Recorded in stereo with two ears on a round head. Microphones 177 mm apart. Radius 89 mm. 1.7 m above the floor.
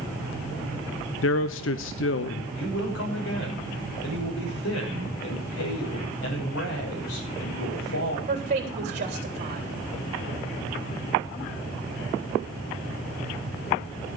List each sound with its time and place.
1.2 s a man speaking: 70° left (ahead or behind), 0.7 m
2.5 s a man speaking: 80° left, 6 m
8.3 s a woman speaking: 35° right (ahead or behind), 3.5 m